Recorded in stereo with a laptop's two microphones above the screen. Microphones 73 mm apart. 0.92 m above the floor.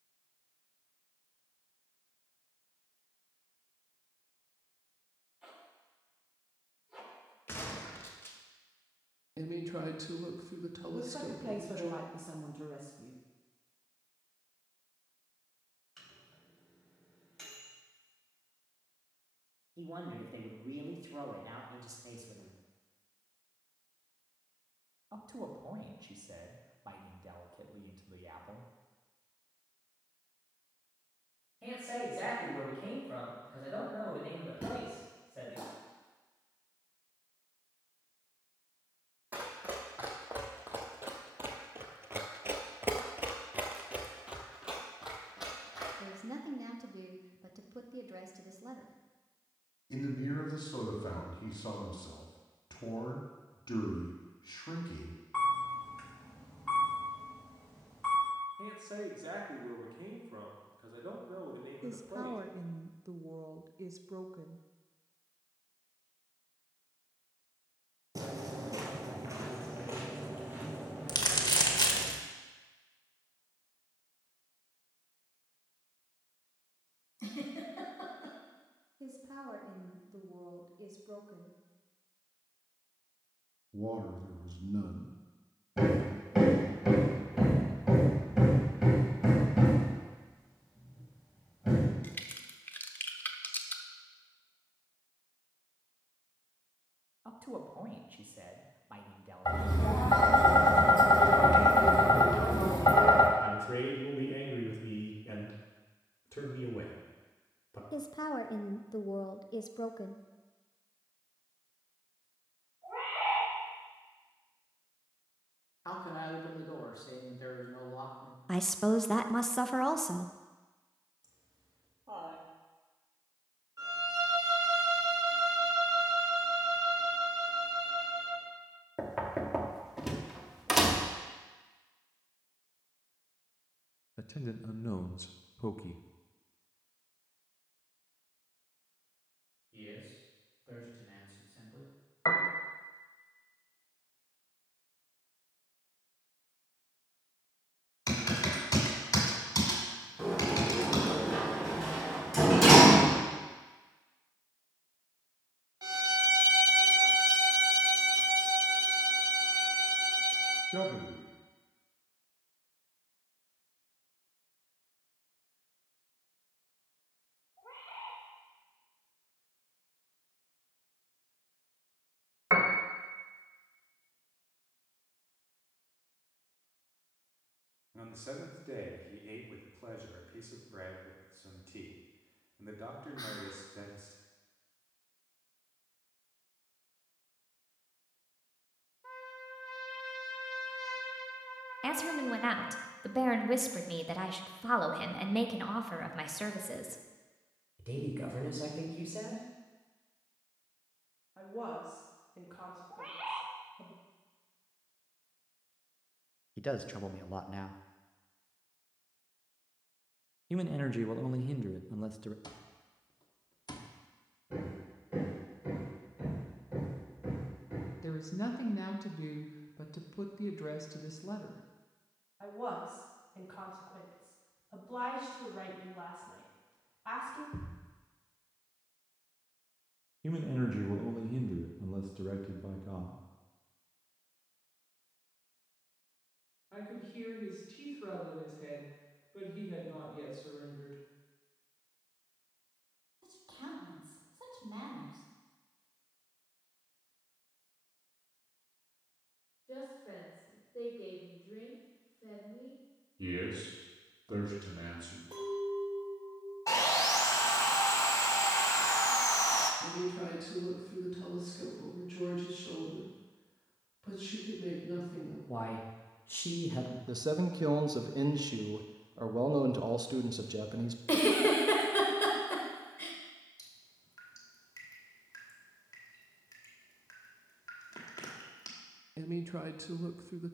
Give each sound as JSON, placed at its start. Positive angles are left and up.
{"t": 5.4, "sound": "a zipper", "side_deg": -5, "distance_m": 3.0}
{"t": 7.5, "sound": "a gunshot", "side_deg": 30, "distance_m": 1.1}
{"t": 9.4, "sound": "a woman speaking", "side_deg": -50, "distance_m": 1.2}
{"t": 10.9, "sound": "a woman speaking", "side_deg": -30, "distance_m": 1.0}
{"t": 16.0, "sound": "a microwave", "side_deg": 5, "distance_m": 4.0}
{"t": 19.8, "sound": "a man speaking", "side_deg": -55, "distance_m": 1.9}
{"t": 25.1, "sound": "a man speaking", "side_deg": -65, "distance_m": 1.1}
{"t": 31.6, "sound": "a man speaking", "side_deg": -10, "distance_m": 4.5}
{"t": 34.6, "sound": "an explosion", "side_deg": -20, "distance_m": 5.0}
{"t": 39.3, "sound": "running footsteps", "side_deg": -20, "distance_m": 2.5}
{"t": 46.0, "sound": "a woman speaking", "side_deg": -50, "distance_m": 1.2}
{"t": 49.9, "sound": "a man speaking", "side_deg": 70, "distance_m": 1.7}
{"t": 55.3, "sound": "a camera shutter", "side_deg": 10, "distance_m": 4.5}
{"t": 58.6, "sound": "a man speaking", "side_deg": -75, "distance_m": 1.9}
{"t": 61.8, "sound": "a woman speaking", "side_deg": -45, "distance_m": 0.5}
{"t": 68.2, "sound": "footsteps", "side_deg": -50, "distance_m": 1.4}
{"t": 71.1, "sound": "crumpling", "side_deg": 65, "distance_m": 1.0}
{"t": 77.2, "sound": "a giggle", "side_deg": 35, "distance_m": 3.5}
{"t": 79.0, "sound": "a woman speaking", "side_deg": -50, "distance_m": 1.8}
{"t": 83.7, "sound": "a man speaking", "side_deg": -60, "distance_m": 1.0}
{"t": 85.8, "sound": "hammering", "side_deg": -5, "distance_m": 2.5}
{"t": 92.0, "sound": "a crack", "side_deg": 25, "distance_m": 0.8}
{"t": 97.2, "sound": "a man speaking", "side_deg": -25, "distance_m": 1.4}
{"t": 99.5, "sound": "tapping", "side_deg": 70, "distance_m": 1.8}
{"t": 103.4, "sound": "a man speaking", "side_deg": 35, "distance_m": 3.0}
{"t": 107.9, "sound": "a woman speaking", "side_deg": 60, "distance_m": 0.5}
{"t": 112.8, "sound": "a bird", "side_deg": -30, "distance_m": 4.0}
{"t": 115.8, "sound": "a man speaking", "side_deg": 50, "distance_m": 1.5}
{"t": 118.5, "sound": "a woman speaking", "side_deg": 5, "distance_m": 0.6}
{"t": 121.2, "sound": "laughter", "side_deg": -65, "distance_m": 1.8}
{"t": 123.8, "sound": "a violin", "side_deg": -55, "distance_m": 1.3}
{"t": 129.0, "sound": "knocking", "side_deg": -5, "distance_m": 0.8}
{"t": 134.2, "sound": "a man speaking", "side_deg": 35, "distance_m": 0.5}
{"t": 139.7, "sound": "a man speaking", "side_deg": -30, "distance_m": 3.5}
{"t": 142.2, "sound": "a piano", "side_deg": 60, "distance_m": 1.2}
{"t": 148.1, "sound": "typing on a keyboard", "side_deg": 55, "distance_m": 2.5}
{"t": 150.2, "sound": "a sliding door", "side_deg": 0, "distance_m": 3.5}
{"t": 155.8, "sound": "a violin", "side_deg": -55, "distance_m": 1.5}
{"t": 160.7, "sound": "a man speaking", "side_deg": -60, "distance_m": 1.0}
{"t": 167.6, "sound": "a bird", "side_deg": 50, "distance_m": 1.9}
{"t": 172.5, "sound": "a piano", "side_deg": -40, "distance_m": 1.0}
{"t": 177.9, "sound": "a man speaking", "side_deg": -35, "distance_m": 2.5}
{"t": 183.2, "sound": "whispering", "side_deg": 55, "distance_m": 1.9}
{"t": 189.0, "sound": "a trumpet", "side_deg": 5, "distance_m": 1.0}
{"t": 191.8, "sound": "a woman speaking", "side_deg": 0, "distance_m": 1.2}
{"t": 197.8, "sound": "a woman speaking", "side_deg": -25, "distance_m": 3.0}
{"t": 201.4, "sound": "a woman speaking", "side_deg": -5, "distance_m": 1.4}
{"t": 202.9, "sound": "a bird", "side_deg": -15, "distance_m": 1.0}
{"t": 206.6, "sound": "a man speaking", "side_deg": 15, "distance_m": 0.6}
{"t": 210.5, "sound": "a man speaking", "side_deg": 5, "distance_m": 0.5}
{"t": 212.4, "sound": "an alarm clock", "side_deg": 70, "distance_m": 0.9}
{"t": 214.5, "sound": "hammering", "side_deg": -20, "distance_m": 3.5}
{"t": 218.0, "sound": "a woman speaking", "side_deg": 45, "distance_m": 1.1}
{"t": 222.4, "sound": "a woman speaking", "side_deg": -10, "distance_m": 5.0}
{"t": 227.5, "sound": "a thud", "side_deg": 55, "distance_m": 1.9}
{"t": 230.2, "sound": "a man speaking", "side_deg": -5, "distance_m": 0.9}
{"t": 236.7, "sound": "a woman speaking", "side_deg": 10, "distance_m": 2.5}
{"t": 243.2, "sound": "a woman speaking", "side_deg": -80, "distance_m": 2.5}
{"t": 249.7, "sound": "a woman speaking", "side_deg": 40, "distance_m": 3.0}
{"t": 253.2, "sound": "a man speaking", "side_deg": -80, "distance_m": 1.8}
{"t": 255.3, "sound": "a clink", "side_deg": -80, "distance_m": 2.0}
{"t": 256.7, "sound": "sawing", "side_deg": 45, "distance_m": 1.2}
{"t": 259.8, "sound": "a woman speaking", "side_deg": 0, "distance_m": 5.0}
{"t": 265.5, "sound": "a man speaking", "side_deg": 30, "distance_m": 1.2}
{"t": 267.1, "sound": "a man speaking", "side_deg": -60, "distance_m": 0.7}
{"t": 271.1, "sound": "a giggle", "side_deg": 30, "distance_m": 1.1}
{"t": 273.6, "sound": "dripping", "side_deg": 50, "distance_m": 1.4}
{"t": 279.2, "sound": "a woman speaking", "side_deg": -40, "distance_m": 0.5}